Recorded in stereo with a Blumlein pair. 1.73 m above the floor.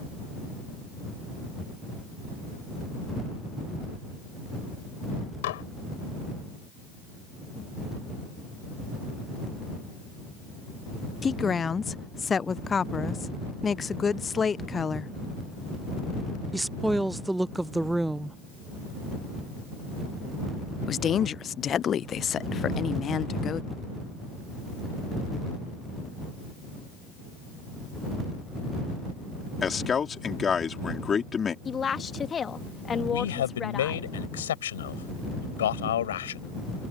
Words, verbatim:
Tea grounds, set with copperas, makes a good slate color. He spoils the look of the room. It was dangerous, deadly, they said, for any man to go. As scouts and guides were in great demand, he lashed his tail and wore his red eye. We have been made an exception of, got our ration.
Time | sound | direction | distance
5.4 | dishes clattering | 55° left | ?
11.2 | a woman speaking | 15° left | ?
16.5 | a woman speaking | 5° right | ?
20.9 | a woman speaking | 25° left | ?
29.6 | a man speaking | 20° left | ?
31.6 | a woman speaking | 20° left | ?
33.1 | a man speaking | 60° left | ?